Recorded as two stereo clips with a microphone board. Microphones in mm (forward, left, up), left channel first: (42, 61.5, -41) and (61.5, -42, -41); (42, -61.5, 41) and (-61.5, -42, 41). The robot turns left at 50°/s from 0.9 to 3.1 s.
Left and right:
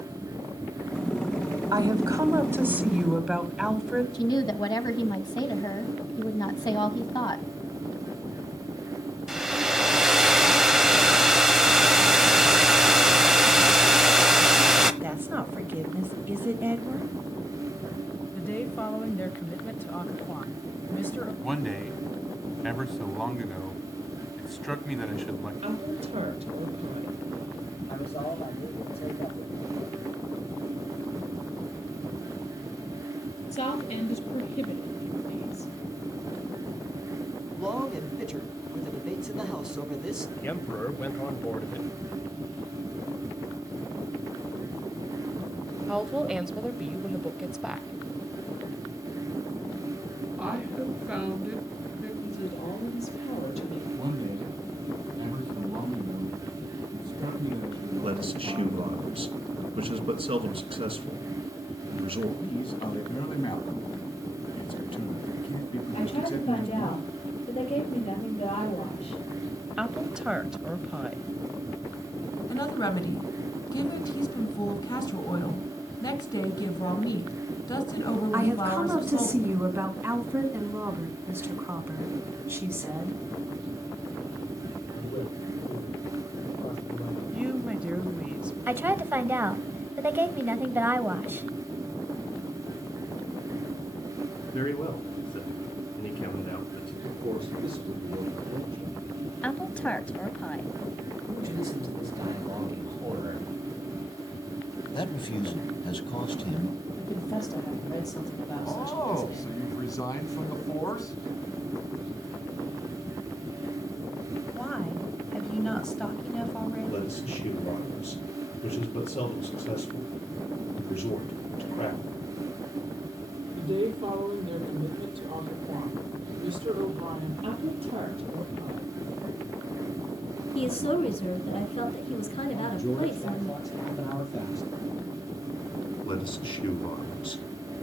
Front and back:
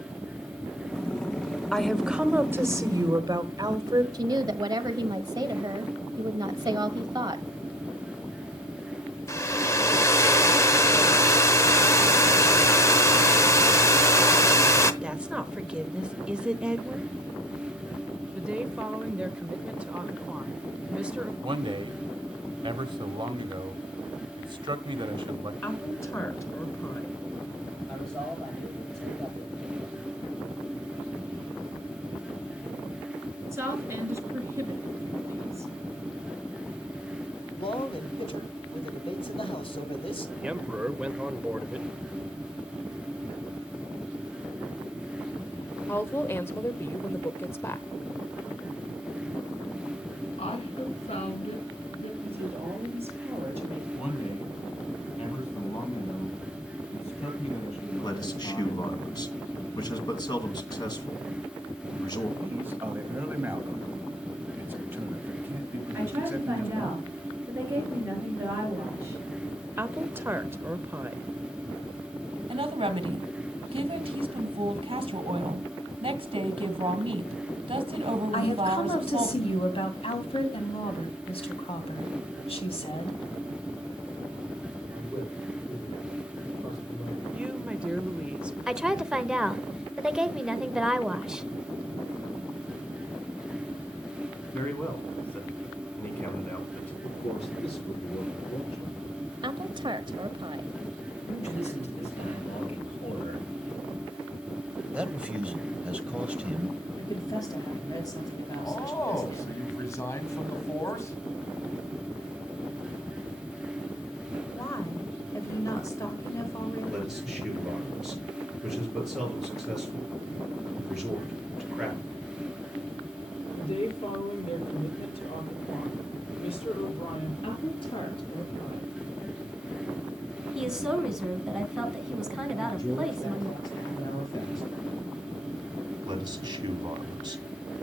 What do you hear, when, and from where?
1.7 s a woman speaking: 90° right, 1.5 m; by 4.0 s 160° right, 1.5 m
4.1 s a woman speaking: 130° left, 1.3 m
9.3 s a hair dryer: straight ahead, 0.9 m
15.0 s a woman speaking: 120° right, 1.3 m
18.3 s a woman speaking: 110° left, 1.0 m
21.4 s a man speaking: 170° right, 1.2 m
25.6 s a woman speaking: 75° right, 3.5 m
27.9 s a man speaking: 70° left, 10 m
33.5 s a woman speaking: 105° left, 4 m
37.5 s a man speaking: 5° left, 1.9 m
40.4 s a man speaking: 105° left, 0.9 m
45.9 s a woman speaking: 5° right, 0.9 m
50.4 s a woman speaking: straight ahead, 3.5 m
52.2 s a woman speaking: 100° left, 6.5 m
54.0 s a man speaking: 30° right, 9 m
58.0 s a man speaking: 60° right, 2.5 m
62.4 s a man speaking: 100° left, 2.5 m
65.9 s a woman speaking: 100° left, 6.5 m
69.8 s a woman speaking: 150° right, 0.9 m
72.5 s a woman speaking: 140° left, 2.5 m
78.3 s a woman speaking: 15° right, 2.5 m
84.9 s a man speaking: 75° left, 9.5 m
87.3 s a woman speaking: 130° right, 0.9 m
88.7 s a woman speaking: 115° right, 1.0 m
94.5 s a man speaking: 65° left, 3.5 m
97.0 s a man speaking: 30° right, 6.5 m
99.4 s a woman speaking: 170° left, 1.2 m
101.3 s a man speaking: 20° right, 9 m
104.9 s a man speaking: 95° left, 1.2 m
107.0 s a woman speaking: 45° left, 5.5 m
108.5 s a man speaking: 50° left, 2.5 m
114.5 s a woman speaking: 20° left, 1.6 m
116.9 s a man speaking: 85° left, 6 m
123.5 s a woman speaking: 40° right, 7.5 m
127.4 s a woman speaking: 50° right, 5.5 m
130.6 s a woman speaking: 85° left, 2.5 m
132.5 s a man speaking: 40° left, 5.5 m
136.1 s a man speaking: 130° left, 2 m